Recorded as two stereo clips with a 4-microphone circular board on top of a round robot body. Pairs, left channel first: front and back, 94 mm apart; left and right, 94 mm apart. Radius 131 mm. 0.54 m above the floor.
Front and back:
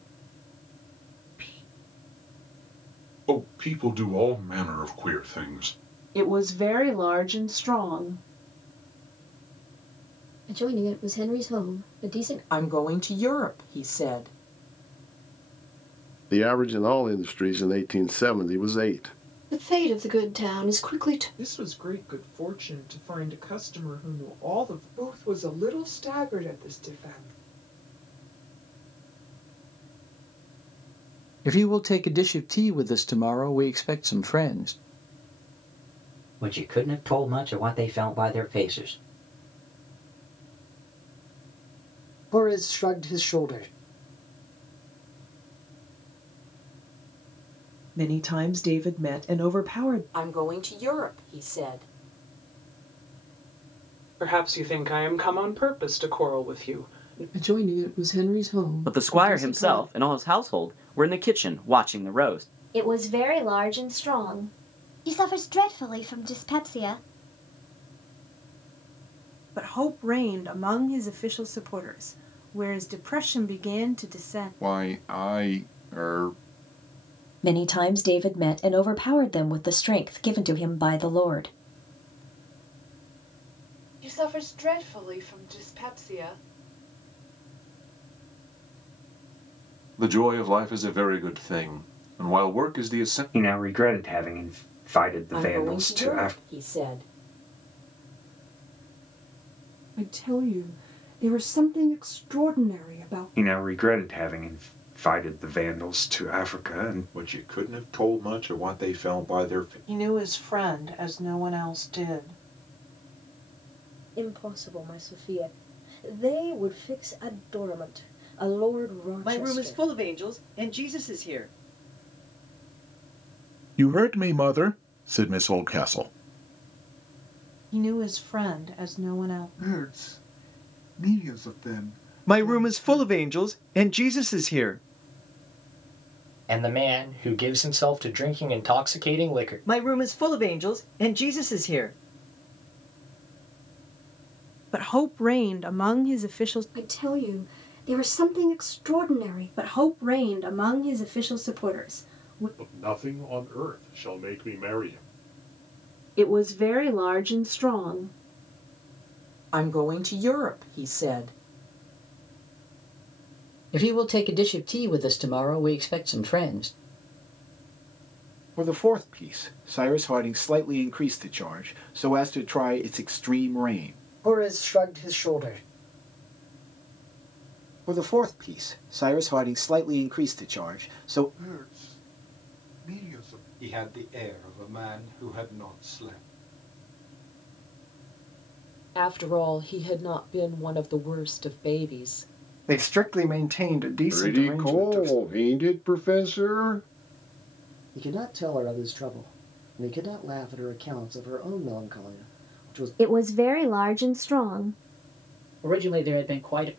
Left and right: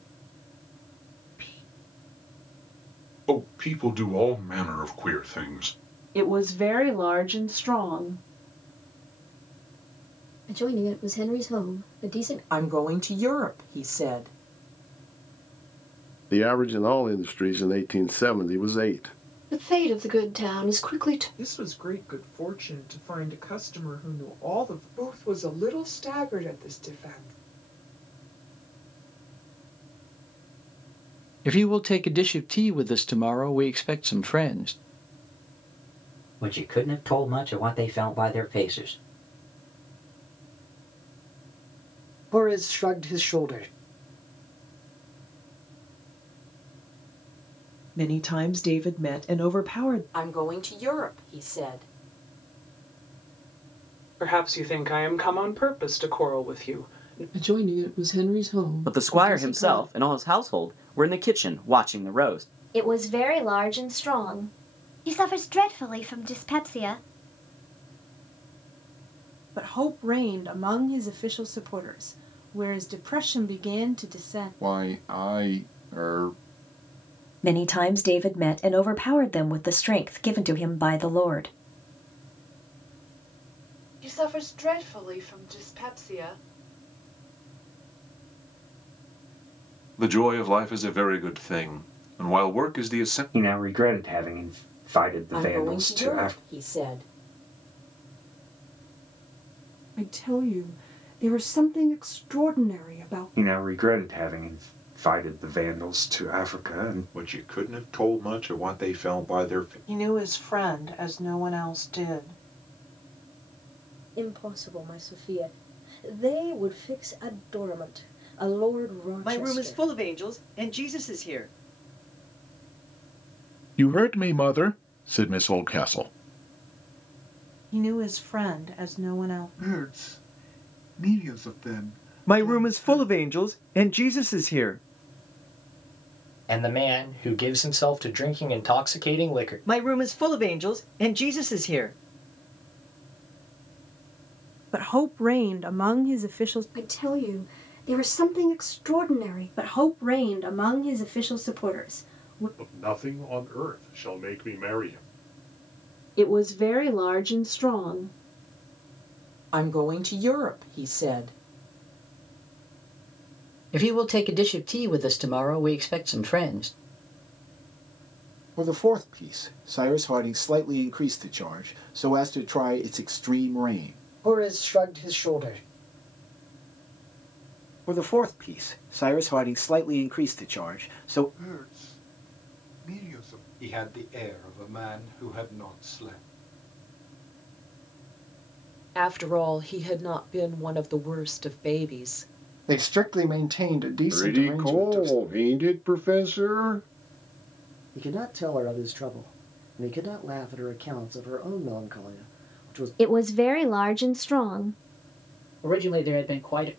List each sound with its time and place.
1.4 s whispering: 130° left, 1.4 m
3.3 s a man speaking: 175° right, 2 m
6.2 s a woman speaking: 155° right, 1.8 m
10.5 s a woman speaking: 150° left, 2.5 m
12.5 s a woman speaking: 50° right, 1.4 m
16.3 s a man speaking: 55° left, 0.6 m
19.5 s a woman speaking: 170° right, 3 m
21.4 s a woman speaking: 160° left, 2.5 m
25.0 s a woman speaking: 175° left, 3.5 m
31.4 s a man speaking: 20° left, 0.7 m
36.4 s a man speaking: 155° left, 2 m
42.3 s a man speaking: 15° right, 1.0 m
48.0 s a woman speaking: 165° left, 1.2 m
50.1 s a woman speaking: 175° right, 3.5 m
54.2 s a woman speaking: 165° left, 3.5 m
57.3 s a woman speaking: 130° right, 1.6 m
58.9 s a man speaking: 125° right, 0.8 m
62.7 s a woman speaking: 175° left, 3 m
65.1 s a woman speaking: 20° left, 1.1 m
69.6 s a woman speaking: 120° right, 1.5 m
74.6 s a man speaking: 95° right, 1.1 m
77.4 s a woman speaking: 25° left, 1.0 m
84.0 s a woman speaking: 175° right, 3.5 m
90.0 s a man speaking: 175° left, 1.4 m
93.3 s a man speaking: 100° right, 1.5 m
95.3 s a woman speaking: 165° right, 2.5 m
100.0 s a woman speaking: 175° right, 1.6 m
103.4 s a man speaking: 85° right, 1.3 m
107.1 s a man speaking: 170° right, 1.9 m
109.9 s a woman speaking: 155° left, 3 m
114.2 s a woman speaking: 135° right, 1.8 m
119.2 s a man speaking: 175° left, 2.0 m
123.8 s a man speaking: 145° left, 0.6 m
127.7 s a woman speaking: 150° right, 1.2 m
129.6 s a man speaking: 20° left, 1.4 m
132.3 s a man speaking: 80° left, 0.6 m
136.5 s a man speaking: 140° left, 1.6 m
139.7 s a man speaking: 15° left, 1.1 m
144.7 s a woman speaking: 70° right, 0.6 m
146.8 s a woman speaking: 140° left, 3 m
149.6 s a woman speaking: 165° left, 1.8 m
152.6 s a man speaking: 170° left, 2.5 m
156.2 s a woman speaking: 125° left, 1.7 m
159.5 s a woman speaking: 130° right, 1.9 m
163.7 s a man speaking: 5° left, 1.1 m
168.6 s a man speaking: 110° right, 1.1 m
174.2 s a man speaking: 125° right, 2.5 m
177.9 s a man speaking: 150° left, 0.9 m
181.3 s a man speaking: 175° left, 3 m
183.6 s a man speaking: 170° left, 3 m
188.9 s a woman speaking: straight ahead, 1.0 m
192.7 s a man speaking: 115° right, 1.3 m
194.1 s a man speaking: 50° right, 1.1 m
197.9 s a man speaking: 155° right, 1.3 m
203.0 s a woman speaking: 175° left, 0.7 m
205.6 s a man speaking: 135° left, 2.5 m